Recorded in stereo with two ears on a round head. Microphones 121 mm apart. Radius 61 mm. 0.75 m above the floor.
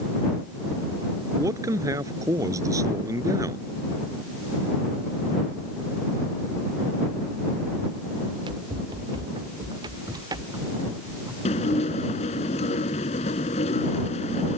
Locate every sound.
1.4 s a man speaking: 25° right (ahead or behind)
8.2 s running footsteps: 35° right (ahead or behind); by 11.3 s 25° right (ahead or behind)
11.4 s dishes clattering: 50° left (ahead or behind)